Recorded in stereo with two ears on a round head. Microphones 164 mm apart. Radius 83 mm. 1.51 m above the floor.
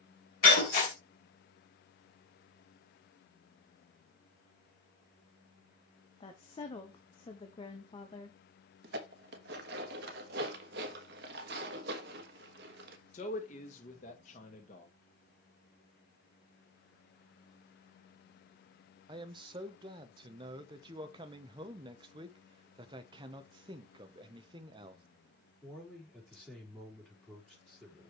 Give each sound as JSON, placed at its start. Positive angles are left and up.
{"t": 0.4, "sound": "breaking glass", "side_deg": 45, "distance_m": 4.0}
{"t": 6.2, "sound": "a woman speaking", "side_deg": 25, "distance_m": 0.9}
{"t": 8.8, "sound": "dishes clattering", "side_deg": -65, "distance_m": 1.2}
{"t": 13.1, "sound": "a man speaking", "side_deg": 40, "distance_m": 1.6}
{"t": 19.1, "sound": "a man speaking", "side_deg": -25, "distance_m": 0.9}
{"t": 25.6, "sound": "a man speaking", "side_deg": 5, "distance_m": 4.0}